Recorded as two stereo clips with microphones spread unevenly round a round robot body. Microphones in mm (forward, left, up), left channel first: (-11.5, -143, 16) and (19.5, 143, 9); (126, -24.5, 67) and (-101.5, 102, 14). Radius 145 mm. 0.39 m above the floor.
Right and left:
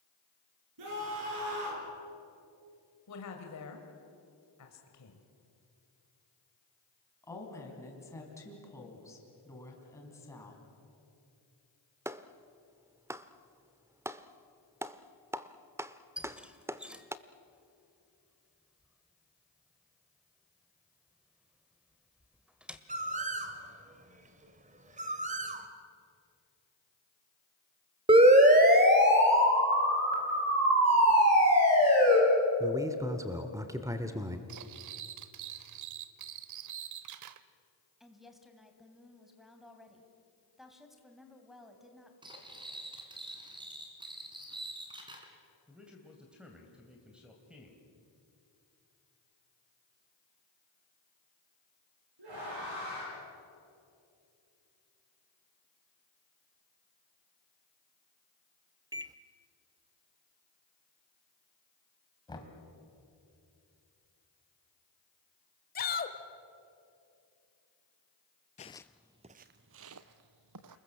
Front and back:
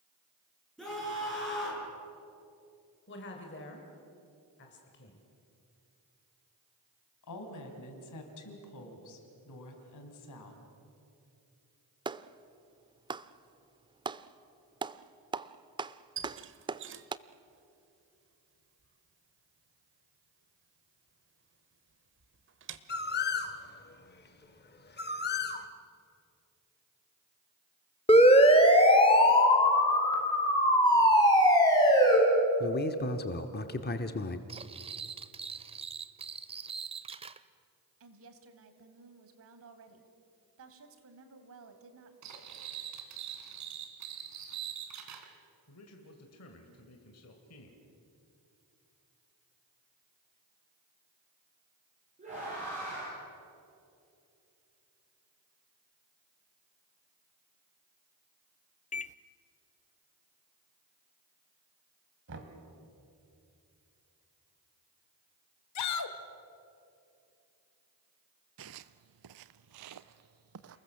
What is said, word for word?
What have you there? Asked the king. All magnets have two poles, north and south. Louise Boswell occupied his mind. And yesternight the moon was round already. Thou shouldst remember well it did not... Richard was determined to make himself king.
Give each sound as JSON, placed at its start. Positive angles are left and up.
{"t": 0.8, "sound": "a scream", "azimuth_deg": 60, "distance_m": 8.0}
{"t": 3.1, "sound": "a woman speaking", "azimuth_deg": -80, "distance_m": 2.5}
{"t": 7.2, "sound": "a woman speaking", "azimuth_deg": -15, "distance_m": 4.0}
{"t": 12.1, "sound": "a clap", "azimuth_deg": 150, "distance_m": 0.6}
{"t": 16.2, "sound": "a squeak", "azimuth_deg": 170, "distance_m": 1.1}
{"t": 22.9, "sound": "a bird", "azimuth_deg": 25, "distance_m": 1.6}
{"t": 28.1, "sound": "a siren", "azimuth_deg": 35, "distance_m": 2.0}
{"t": 32.6, "sound": "a man speaking", "azimuth_deg": 15, "distance_m": 1.0}
{"t": 34.5, "sound": "cutlery clinking", "azimuth_deg": 90, "distance_m": 0.9}
{"t": 38.0, "sound": "a woman speaking", "azimuth_deg": 170, "distance_m": 2.5}
{"t": 42.2, "sound": "cutlery clinking", "azimuth_deg": 160, "distance_m": 2.5}
{"t": 45.7, "sound": "a man speaking", "azimuth_deg": 0, "distance_m": 2.5}
{"t": 52.2, "sound": "a scream", "azimuth_deg": 90, "distance_m": 8.5}
{"t": 58.9, "sound": "a microwave", "azimuth_deg": 25, "distance_m": 0.6}
{"t": 62.3, "sound": "knocking", "azimuth_deg": -170, "distance_m": 2.0}
{"t": 65.8, "sound": "a shout", "azimuth_deg": -40, "distance_m": 1.7}
{"t": 68.6, "sound": "footsteps", "azimuth_deg": -160, "distance_m": 0.6}